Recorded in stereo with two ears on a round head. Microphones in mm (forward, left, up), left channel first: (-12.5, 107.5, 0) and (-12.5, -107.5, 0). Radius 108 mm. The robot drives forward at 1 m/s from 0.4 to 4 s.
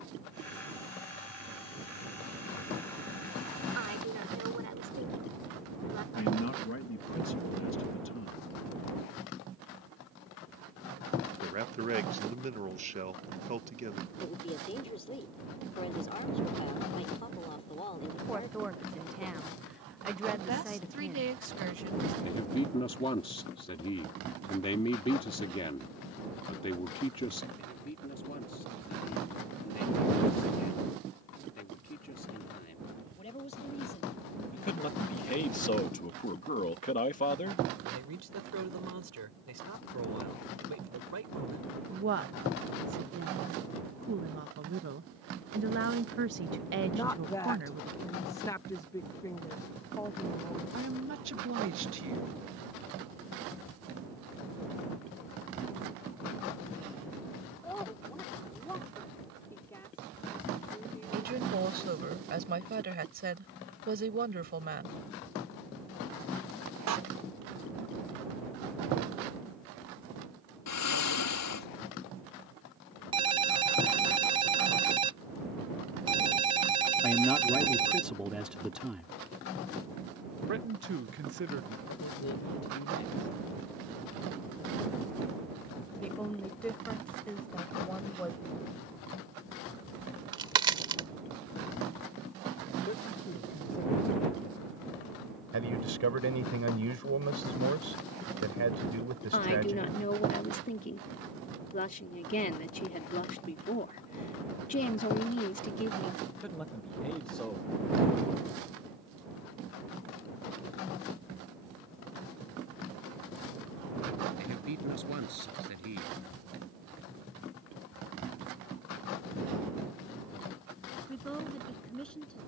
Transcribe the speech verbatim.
I do not know what I was thinking. And not rightly pricing the rest of the time. They wrapped their eggs in the mineral shell and held together. It would be a dangerous leap, for as his arms were bound, it might topple off the wall into Poor Thorpe is in town. I dread the sight of three-day excursions. They have beaten us once, said he, and they may beat us again, but they will teach us. They have beaten us once, and they may beat us again, but they will teach us in time. Whatever was the reason. You could not behave so to a poor girl, could I, Father? When they reached the throat of the monster, they stopped for a while, to wait for the right moment. What? said Emma, cooling off a little, and allowing Percy to edge not into a that. corner with a and he snapped his big fingers. I am much obliged to you. Oh, what? He gasped. Adrian Bolsover, as my father had said, was a wonderful man. I am not rightly principled as to the time. Breton, too, considered the only difference is that one was Have you discovered anything unusual, Missus Morse, that had to do with this I tragedy? I do not know what I was thinking, blushing again that she had blushed before. James only means to give me... Couldn't let them behave so... They have beaten us once, said he. Rigaud had been commissioned to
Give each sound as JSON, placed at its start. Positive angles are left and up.
{"t": 3.8, "sound": "a woman speaking", "side_deg": -70}
{"t": 6.2, "sound": "a man speaking", "side_deg": 55}
{"t": 11.4, "sound": "a man speaking", "side_deg": -30}
{"t": 14.2, "sound": "a woman speaking", "side_deg": 25}
{"t": 18.3, "sound": "a woman speaking", "side_deg": 0}
{"t": 20.3, "sound": "a woman speaking", "side_deg": -55}
{"t": 22.2, "sound": "a man speaking", "side_deg": 20}
{"t": 27.6, "sound": "a man speaking", "side_deg": 35}
{"t": 33.2, "sound": "a woman speaking", "side_deg": 25}
{"t": 34.5, "sound": "a man speaking", "side_deg": 30}
{"t": 37.8, "sound": "a man speaking", "side_deg": -70}
{"t": 41.9, "sound": "a woman speaking", "side_deg": -50}
{"t": 46.9, "sound": "a woman speaking", "side_deg": 15}
{"t": 50.7, "sound": "a woman speaking", "side_deg": -55}
{"t": 57.6, "sound": "a woman speaking", "side_deg": 10}
{"t": 61.1, "sound": "a woman speaking", "side_deg": -40}
{"t": 66.9, "sound": "a door slam", "side_deg": -75}
{"t": 70.7, "sound": "snoring", "side_deg": 80}
{"t": 73.1, "sound": "a ringtone", "side_deg": -20}
{"t": 77.0, "sound": "a man speaking", "side_deg": -5}
{"t": 80.5, "sound": "a man speaking", "side_deg": -50}
{"t": 81.9, "sound": "a man speaking", "side_deg": 75}
{"t": 86.0, "sound": "a woman speaking", "side_deg": 5}
{"t": 90.0, "sound": "a crack", "side_deg": -20}
{"t": 92.9, "sound": "a man speaking", "side_deg": 35}
{"t": 95.5, "sound": "a man speaking", "side_deg": -60}
{"t": 99.3, "sound": "a woman speaking", "side_deg": 30}
{"t": 106.3, "sound": "a man speaking", "side_deg": 5}
{"t": 114.4, "sound": "a man speaking", "side_deg": -80}
{"t": 121.1, "sound": "a woman speaking", "side_deg": 5}